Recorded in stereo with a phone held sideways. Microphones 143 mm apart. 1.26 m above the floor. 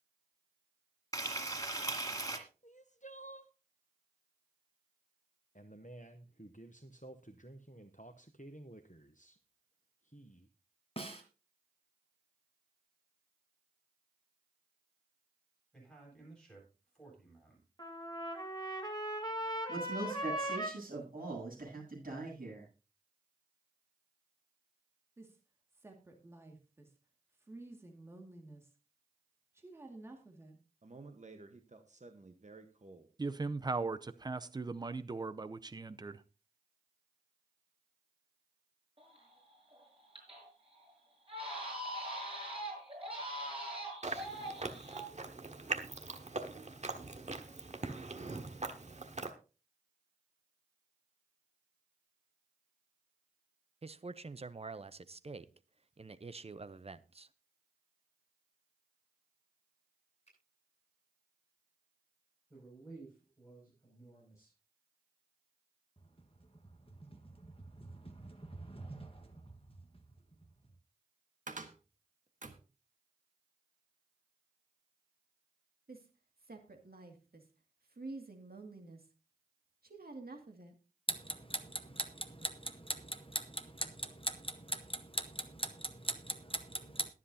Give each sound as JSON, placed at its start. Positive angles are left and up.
{"t": 1.1, "sound": "frying", "side_deg": 25, "distance_m": 2.0}
{"t": 2.6, "sound": "crying", "side_deg": 55, "distance_m": 0.8}
{"t": 5.5, "sound": "a man speaking", "side_deg": 55, "distance_m": 0.8}
{"t": 11.0, "sound": "a snare drum", "side_deg": 40, "distance_m": 1.9}
{"t": 15.7, "sound": "a man speaking", "side_deg": 5, "distance_m": 8.5}
{"t": 17.8, "sound": "a trumpet", "side_deg": 30, "distance_m": 2.0}
{"t": 19.7, "sound": "a man speaking", "side_deg": -70, "distance_m": 9.5}
{"t": 25.2, "sound": "a woman speaking", "side_deg": -15, "distance_m": 2.0}
{"t": 30.8, "sound": "a man speaking", "side_deg": -50, "distance_m": 1.1}
{"t": 33.2, "sound": "a man speaking", "side_deg": -25, "distance_m": 0.6}
{"t": 39.0, "sound": "a baby crying", "side_deg": -40, "distance_m": 5.5}
{"t": 44.0, "sound": "chewing", "side_deg": -50, "distance_m": 1.2}
{"t": 53.8, "sound": "a man speaking", "side_deg": -40, "distance_m": 0.7}
{"t": 60.3, "sound": "a finger snap", "side_deg": 45, "distance_m": 9.5}
{"t": 62.5, "sound": "a man speaking", "side_deg": 20, "distance_m": 6.5}
{"t": 66.0, "sound": "a rattle", "side_deg": 40, "distance_m": 1.4}
{"t": 71.5, "sound": "a cupboard door", "side_deg": -55, "distance_m": 1.4}
{"t": 75.9, "sound": "a woman speaking", "side_deg": -85, "distance_m": 2.5}
{"t": 81.1, "sound": "ticking", "side_deg": 35, "distance_m": 0.8}